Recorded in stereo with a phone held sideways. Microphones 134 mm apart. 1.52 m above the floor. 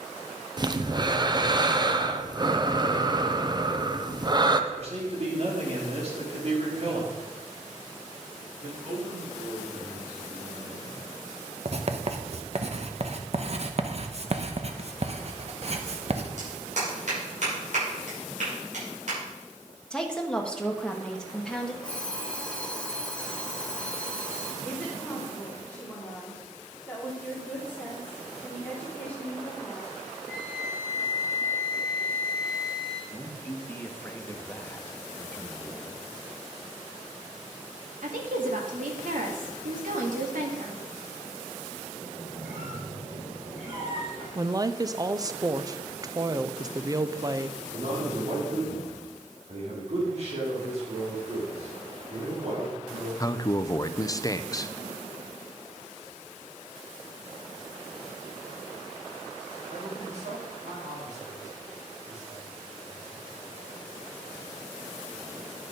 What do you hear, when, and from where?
0.6 s breathing: 30° right (ahead or behind), 0.7 m
4.7 s a man speaking: 50° right (ahead or behind), 3 m
8.6 s a man speaking: 45° right (ahead or behind), 6 m
11.7 s writing: 50° right (ahead or behind), 0.8 m
16.4 s a clap: 65° right (ahead or behind), 6 m
19.9 s a woman speaking: 5° left (ahead or behind), 1.2 m
21.8 s an alarm clock: 5° left (ahead or behind), 3 m
24.6 s a woman speaking: 10° left (ahead or behind), 3 m
30.3 s a flute: 15° left (ahead or behind), 3 m
33.1 s a man speaking: 15° left (ahead or behind), 1.2 m
38.0 s a woman speaking: 75° right (ahead or behind), 2 m
42.0 s a squeak: 30° right (ahead or behind), 4.5 m
44.4 s a woman speaking: 25° right (ahead or behind), 0.6 m
47.7 s a man speaking: 55° right (ahead or behind), 3 m
53.2 s a man speaking: 25° left (ahead or behind), 0.5 m
59.7 s a man speaking: 55° right (ahead or behind), 3.5 m